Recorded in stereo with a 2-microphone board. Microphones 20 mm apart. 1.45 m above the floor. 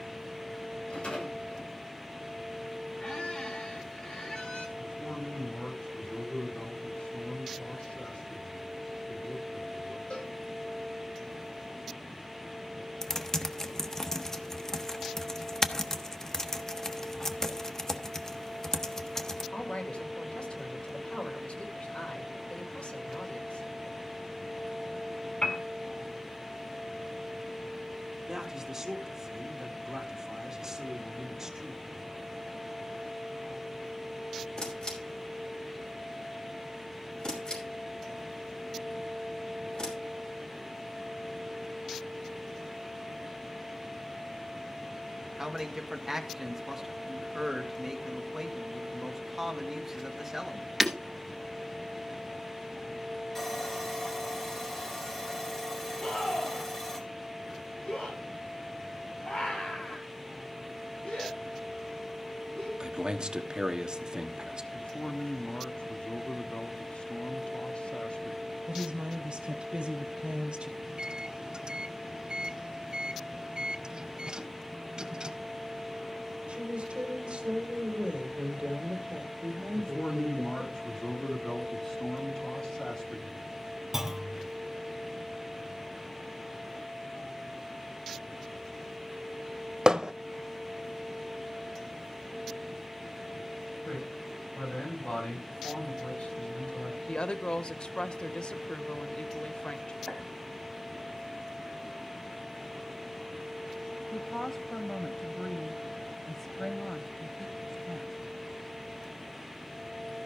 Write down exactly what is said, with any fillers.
That is the sort of thing that gratifies a soul in extreme. How many different actions must have occurred to make them acquainted with the most common uses of this element? I glanced at Perry as the thing passed me. Before me, March was over the belt of storm-tossed Saskia. But his mind was kept busy with plans to... She was turning slowly away and down the path behind her. Before me, March was over the belt of storm-tossed Saskia. The other girls expressed their disapproval in equally frank terms. He paused for a moment to breathe and sprang on to complete his task.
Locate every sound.
0.9 s a rattle: 80° left, 7.5 m
3.0 s a squeak: 60° left (ahead or behind), 2.5 m
4.8 s a man speaking: 80° left, 5.5 m
10.1 s a cowbell: 85° left, 7 m
13.0 s typing on a keyboard: 25° left (ahead or behind), 0.9 m
19.5 s a man speaking: 85° left, 2 m
25.4 s a piano: 65° left (ahead or behind), 2 m
28.3 s a man speaking: 20° right (ahead or behind), 3 m
34.6 s a camera shutter: 50° left (ahead or behind), 5.5 m
45.4 s a man speaking: 10° right (ahead or behind), 2.0 m
50.8 s breaking glass: centre (ahead or behind), 1.4 m
53.4 s sawing: 25° left (ahead or behind), 4 m
56.0 s a scream: 90° left, 9 m
62.8 s a man speaking: 45° right (ahead or behind), 1.1 m
64.7 s a man speaking: 65° left (ahead or behind), 0.9 m
68.7 s a woman speaking: 65° right (ahead or behind), 0.8 m
70.8 s a microwave: 45° right (ahead or behind), 0.6 m
76.5 s a woman speaking: 75° right (ahead or behind), 1.8 m
79.7 s a man speaking: 40° left (ahead or behind), 3.5 m
83.9 s a clunk: 15° right (ahead or behind), 1.3 m
89.9 s hammering: 35° right (ahead or behind), 0.7 m
93.8 s a man speaking: 85° left, 5.5 m
97.1 s a woman speaking: 55° left (ahead or behind), 0.8 m
100.1 s a clink: 60° left (ahead or behind), 5.5 m
104.1 s a woman speaking: 30° left (ahead or behind), 0.7 m